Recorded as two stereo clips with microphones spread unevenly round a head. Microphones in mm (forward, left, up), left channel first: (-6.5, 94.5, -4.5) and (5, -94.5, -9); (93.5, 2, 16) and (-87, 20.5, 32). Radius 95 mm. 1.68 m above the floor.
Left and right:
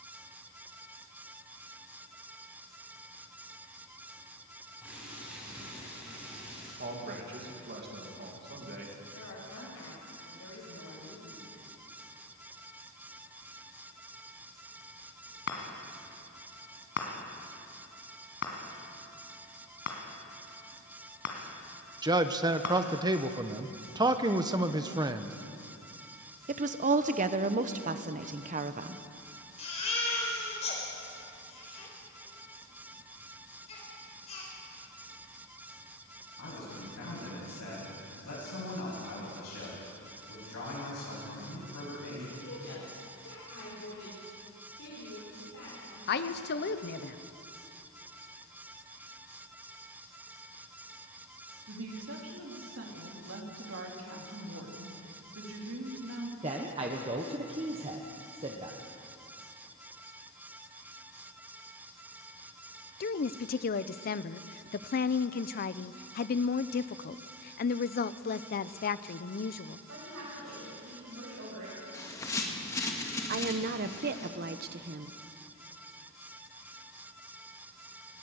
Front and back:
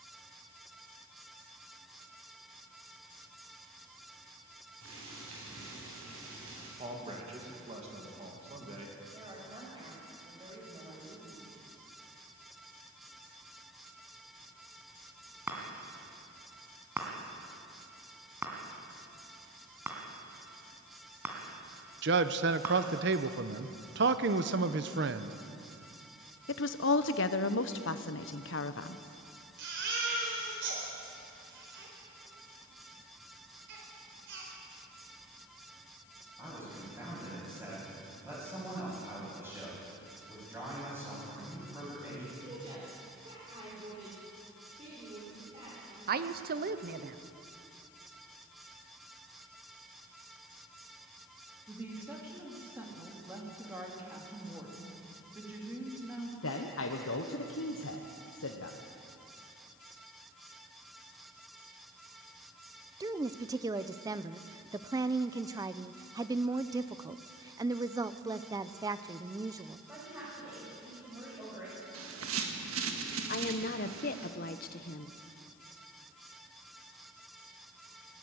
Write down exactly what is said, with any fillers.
Palm branches and flashlight palm. Someday. There are brown ants and very yellow leaves. Judge sat across the table from them, talking with some of his friends. It was altogether a most fascinating caravan. I was confounded and said, let someone else pilot the ship, withdrawing myself from any further aid. I voted. Did you? I used to live near them. With the exception of the sentinels left to guard Captain Warden, the dragoons now... Then I will go to the King's Head, said Duck. During this particular December, the planning and contriving had been more difficult, and the results less satisfactory than usual. What do you have today, Missy? Hurry over and... I am not a bit obliged to him.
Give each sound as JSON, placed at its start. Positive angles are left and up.
{"t": 4.8, "sound": "boiling", "azimuth_deg": -170, "distance_m": 8.0}
{"t": 6.8, "sound": "a man speaking", "azimuth_deg": -125, "distance_m": 2.5}
{"t": 9.1, "sound": "a woman speaking", "azimuth_deg": 110, "distance_m": 7.5}
{"t": 15.5, "sound": "a chime", "azimuth_deg": 100, "distance_m": 3.0}
{"t": 22.0, "sound": "a man speaking", "azimuth_deg": -155, "distance_m": 0.9}
{"t": 26.5, "sound": "a woman speaking", "azimuth_deg": -35, "distance_m": 0.9}
{"t": 29.6, "sound": "a baby crying", "azimuth_deg": 150, "distance_m": 4.5}
{"t": 36.4, "sound": "a man speaking", "azimuth_deg": 100, "distance_m": 9.5}
{"t": 42.4, "sound": "a woman speaking", "azimuth_deg": 115, "distance_m": 5.0}
{"t": 46.1, "sound": "a woman speaking", "azimuth_deg": 135, "distance_m": 0.9}
{"t": 51.7, "sound": "a woman speaking", "azimuth_deg": -105, "distance_m": 3.5}
{"t": 56.4, "sound": "a man speaking", "azimuth_deg": -25, "distance_m": 1.2}
{"t": 63.0, "sound": "a woman speaking", "azimuth_deg": 110, "distance_m": 0.5}
{"t": 69.9, "sound": "a woman speaking", "azimuth_deg": -110, "distance_m": 8.5}
{"t": 71.9, "sound": "a bird", "azimuth_deg": 170, "distance_m": 2.0}
{"t": 73.3, "sound": "a woman speaking", "azimuth_deg": -50, "distance_m": 0.9}